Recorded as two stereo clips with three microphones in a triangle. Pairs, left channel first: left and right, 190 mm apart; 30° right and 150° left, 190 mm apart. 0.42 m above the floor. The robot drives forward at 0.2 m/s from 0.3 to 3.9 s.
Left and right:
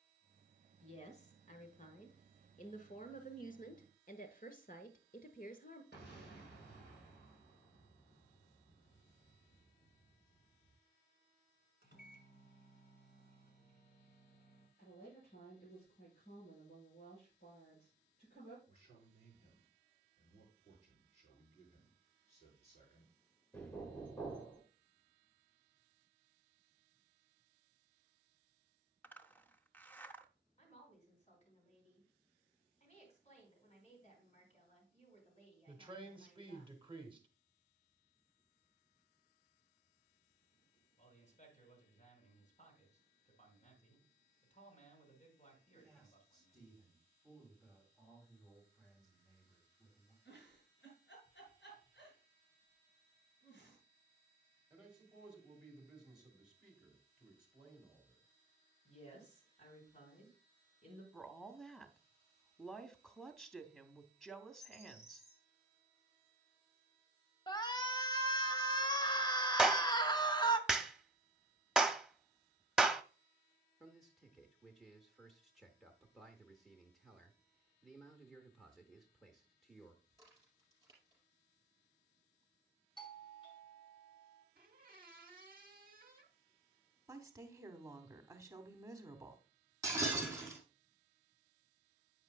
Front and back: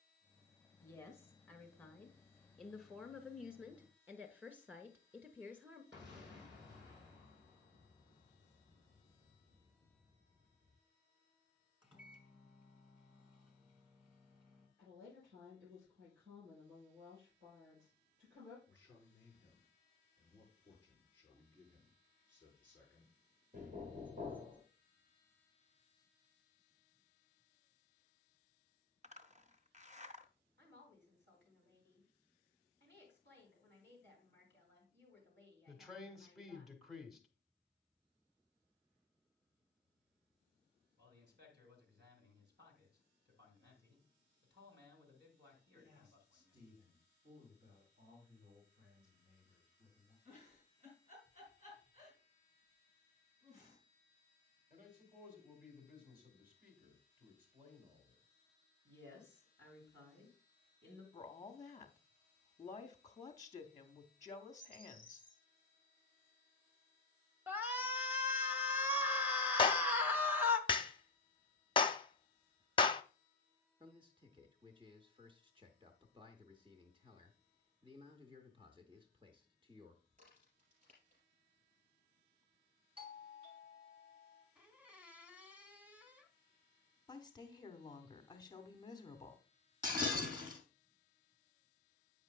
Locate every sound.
0.8 s a woman speaking: 45° left, 1.4 m; by 5.8 s 75° left, 1.1 m
5.9 s an explosion: 125° left, 4.5 m
11.8 s a microwave: 90° left, 1.5 m
14.8 s a woman speaking: 130° left, 6.5 m
18.7 s a man speaking: 145° left, 5.5 m
23.5 s knocking: 170° left, 1.3 m
29.0 s a zipper: 165° left, 0.5 m
30.6 s a woman speaking: 140° left, 4 m
35.7 s a man speaking: 125° right, 1.3 m
41.0 s a man speaking: 135° left, 2.5 m
45.7 s a man speaking: 170° left, 3.5 m
50.2 s a giggle: 100° left, 3.5 m
54.7 s a man speaking: 175° right, 2.5 m
58.9 s a woman speaking: 140° left, 3.5 m
61.1 s a woman speaking: 5° right, 0.8 m
64.6 s a bird: 145° left, 1.2 m
67.5 s a shout: 85° left, 0.8 m
69.6 s a clap: 5° right, 0.5 m
73.8 s a man speaking: straight behind, 0.8 m
80.1 s a crack: 165° right, 4 m
83.0 s a doorbell: 125° left, 1.6 m
84.5 s a squeak: 125° right, 0.8 m
87.1 s a woman speaking: 45° right, 0.9 m
89.8 s breaking glass: 165° right, 2.5 m